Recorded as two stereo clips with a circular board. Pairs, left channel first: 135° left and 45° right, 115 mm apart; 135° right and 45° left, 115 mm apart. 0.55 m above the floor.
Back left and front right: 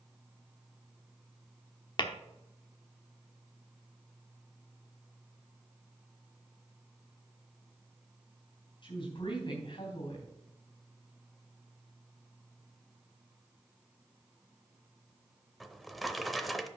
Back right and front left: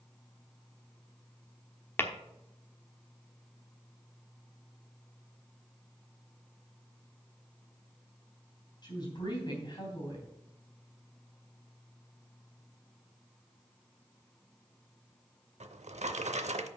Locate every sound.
2.0 s tapping: 160° left, 0.9 m
8.8 s a woman speaking: straight behind, 3 m
15.6 s a drawer: 45° left, 0.6 m